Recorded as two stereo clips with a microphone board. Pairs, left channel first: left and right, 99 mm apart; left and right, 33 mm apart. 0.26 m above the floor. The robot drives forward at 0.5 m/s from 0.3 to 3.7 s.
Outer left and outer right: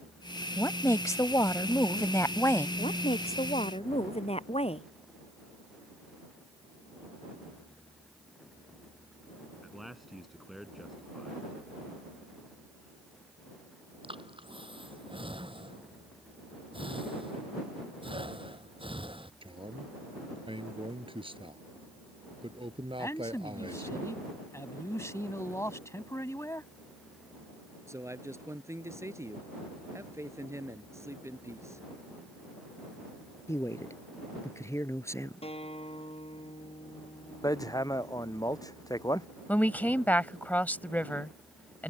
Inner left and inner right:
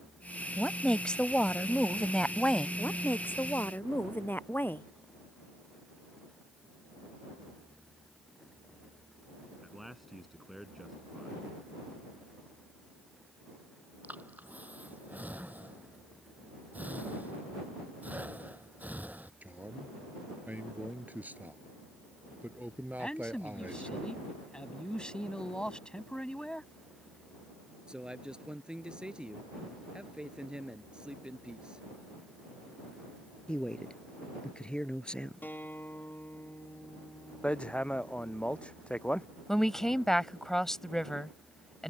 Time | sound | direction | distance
0.6 | a woman speaking | 30° left (ahead or behind) | ?
2.8 | a woman speaking | 85° left | ?
9.6 | a man speaking | centre (ahead or behind) | ?
14.0 | breathing | 60° right (ahead or behind) | ?
19.4 | a man speaking | 60° right (ahead or behind) | ?
23.0 | a man speaking | 30° left (ahead or behind) | ?
27.9 | a man speaking | 30° right (ahead or behind) | ?
33.5 | a man speaking | 30° left (ahead or behind) | ?
35.4 | a guitar | 75° left (ahead or behind) | ?
37.4 | hammering | 35° left (ahead or behind) | ?
39.5 | a woman speaking | 15° left (ahead or behind) | ?